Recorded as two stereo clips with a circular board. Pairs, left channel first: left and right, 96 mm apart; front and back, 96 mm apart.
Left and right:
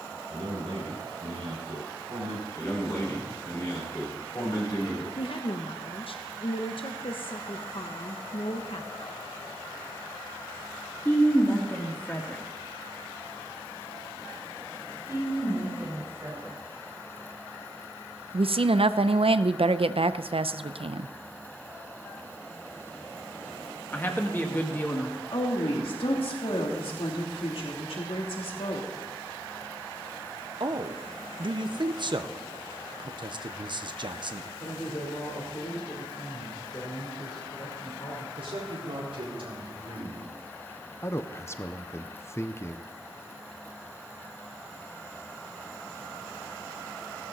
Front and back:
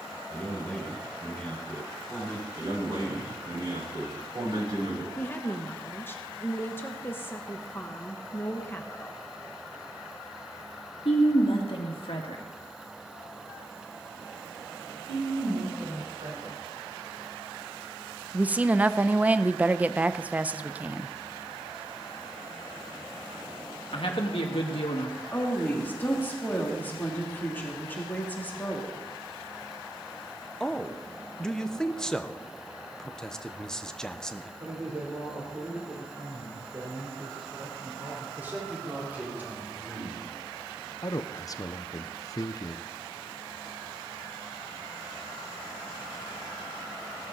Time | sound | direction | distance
0.3 | a man speaking | 80° right | 6 m
2.5 | a man speaking | 145° left | 8.5 m
5.2 | a woman speaking | 70° left | 1.1 m
11.1 | a woman speaking | 20° left | 2.5 m
15.1 | a woman speaking | 155° right | 6 m
18.3 | a woman speaking | 105° right | 0.5 m
23.9 | a man speaking | 20° left | 1.8 m
25.3 | a woman speaking | 70° left | 3 m
30.6 | a man speaking | 80° right | 0.8 m
34.6 | a man speaking | 135° left | 3.5 m
38.4 | a man speaking | 110° right | 4.5 m
41.0 | a man speaking | 35° left | 0.8 m